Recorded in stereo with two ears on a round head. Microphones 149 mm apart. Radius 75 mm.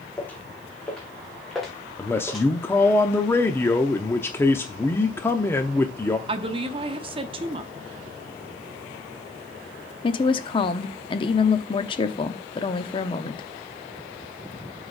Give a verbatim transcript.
Unless you call on the radio, in which case we come in with the... I believe I have said too much. Mitty was calm, and even looked more cheerful, but only for a moment.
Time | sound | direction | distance
0.2 | footsteps | 10° left (ahead or behind) | 1.7 m
2.0 | a man speaking | 15° left (ahead or behind) | 0.7 m
6.3 | a woman speaking | 30° right (ahead or behind) | 0.9 m
10.0 | a woman speaking | 30° left (ahead or behind) | 0.8 m